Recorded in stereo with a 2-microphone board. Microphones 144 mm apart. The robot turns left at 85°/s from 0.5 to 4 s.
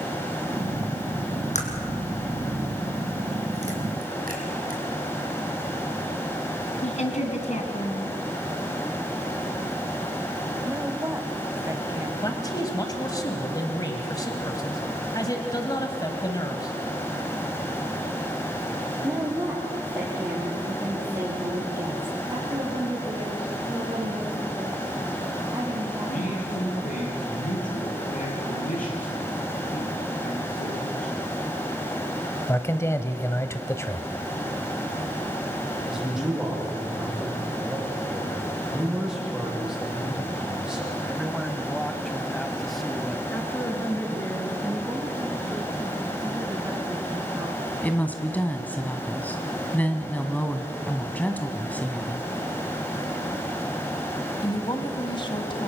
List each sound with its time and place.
1.6 s a crack: 55° left (ahead or behind), 3.5 m; by 4.8 s 85° right, 3.5 m
6.8 s a woman speaking: 55° left (ahead or behind), 2 m
10.6 s a woman speaking: 20° right (ahead or behind), 1.2 m
12.2 s a man speaking: 25° left (ahead or behind), 1.6 m
19.0 s a woman speaking: 15° right (ahead or behind), 9 m
22.3 s a woman speaking: 20° right (ahead or behind), 6.5 m
26.1 s a man speaking: 75° left (ahead or behind), 8 m
32.5 s a man speaking: 20° left (ahead or behind), 0.9 m
35.9 s a man speaking: 5° right (ahead or behind), 10 m
41.1 s a man speaking: centre (ahead or behind), 1.3 m
43.3 s a woman speaking: 15° left (ahead or behind), 4 m
44.6 s a woman speaking: 20° right (ahead or behind), 2 m
47.8 s a woman speaking: 10° left (ahead or behind), 1.6 m
54.4 s a woman speaking: 35° left (ahead or behind), 1.5 m